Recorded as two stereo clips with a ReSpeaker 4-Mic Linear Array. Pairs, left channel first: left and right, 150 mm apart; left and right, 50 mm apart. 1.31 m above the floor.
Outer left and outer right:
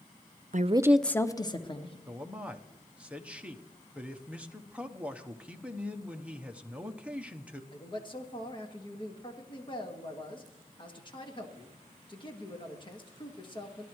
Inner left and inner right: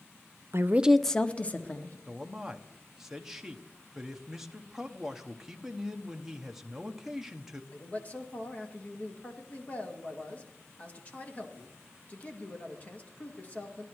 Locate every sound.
0.5 s a woman speaking: 60° right (ahead or behind), 0.5 m; by 2.0 s 35° left (ahead or behind), 1.5 m
2.1 s a man speaking: 10° right (ahead or behind), 0.9 m
7.7 s a man speaking: 35° left (ahead or behind), 1.8 m